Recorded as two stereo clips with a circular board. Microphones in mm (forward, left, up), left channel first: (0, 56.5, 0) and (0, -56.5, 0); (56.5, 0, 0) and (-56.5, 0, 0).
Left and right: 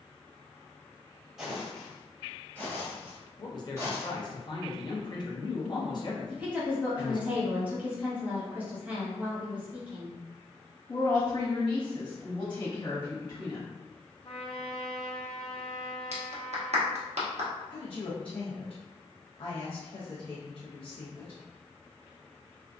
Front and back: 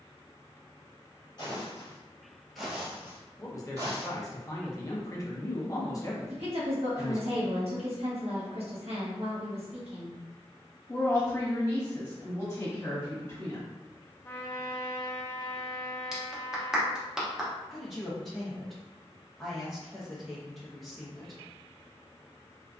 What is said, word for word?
What was their surprise to find that the young printer knew almost He everything. picked up his book He from the was table and took his pencil out of Crystal's hand while we were speaking. We're all three your nieces, and we'll take care of you between us. How did you obtain it? I asked, hesitating to receive it.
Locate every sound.
1.4 s footsteps: 10° right, 1.1 m; by 4.1 s 150° left, 1.4 m
3.4 s a man speaking: 50° left, 0.6 m
6.3 s a woman speaking: 165° right, 1.1 m
10.9 s a woman speaking: 60° left, 1.5 m
14.2 s a trumpet: 65° left, 0.5 m
16.1 s a clap: 95° right, 0.7 m
17.7 s a woman speaking: 85° left, 0.6 m